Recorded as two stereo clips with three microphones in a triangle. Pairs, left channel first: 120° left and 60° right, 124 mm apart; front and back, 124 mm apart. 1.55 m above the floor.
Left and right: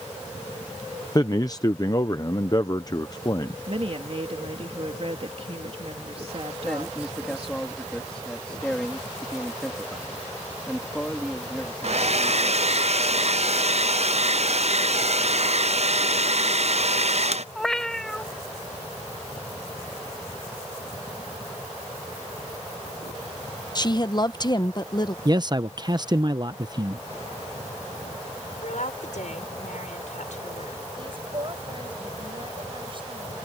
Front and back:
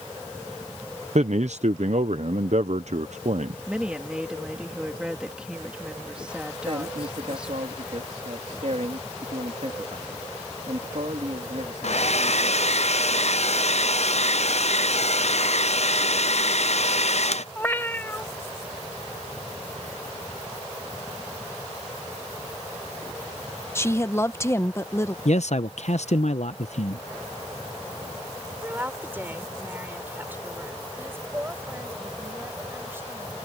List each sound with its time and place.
1.1 s a man speaking: 175° left
3.7 s a woman speaking: 100° right
6.7 s a man speaking: 160° right
11.8 s a hair dryer: 30° right
17.6 s a cat meowing: 40° left
23.8 s a woman speaking: 65° left
25.2 s a man speaking: 5° right
28.6 s a woman speaking: 105° left
31.0 s a woman speaking: 110° right